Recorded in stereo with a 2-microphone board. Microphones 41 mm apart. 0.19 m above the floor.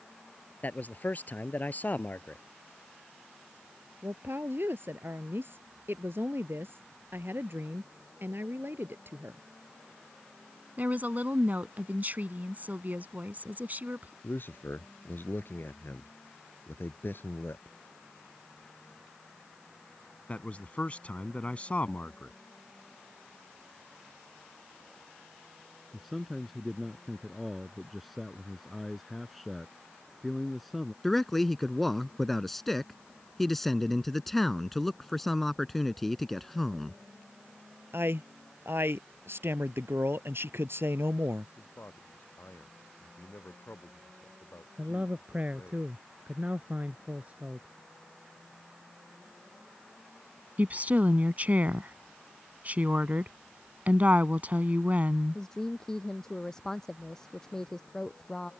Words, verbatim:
That was the first time that I saw Margaret. Well, pardieu, said Aramis. It was only this. I had a dream, and I related it to her. There was a little note of entreaty in Sylvia's voice, as if she were... Lucifer was looking at him with a bitten lip. That was the first time that I saw Margaret. And sometimes he did not think at all, but just sat with his eyes half shut, feeling the sun. Directly he could walk without a stick, he descended into the town to look for some opportunity to get home. I... I... stammered the girl, and she could say no more. His body was iron, and he never troubled himself about... The love of prayer, too, could now find full scope. Keep still in your chair, she ordered, and I will tell you when. His dream keyed him to a responsiveness which made his throat throb.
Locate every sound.
0.6 s a man speaking: 45° left (ahead or behind)
4.0 s a woman speaking: 65° right (ahead or behind)
10.8 s a woman speaking: 45° right (ahead or behind)
14.2 s a man speaking: 55° left (ahead or behind)
20.3 s a man speaking: 35° left (ahead or behind)
25.9 s a man speaking: centre (ahead or behind)
31.0 s a man speaking: centre (ahead or behind)
37.9 s a man speaking: 65° right (ahead or behind)
41.6 s a man speaking: 60° left (ahead or behind)
44.8 s a man speaking: 35° right (ahead or behind)
50.6 s a woman speaking: 40° right (ahead or behind)
55.4 s a woman speaking: 15° left (ahead or behind)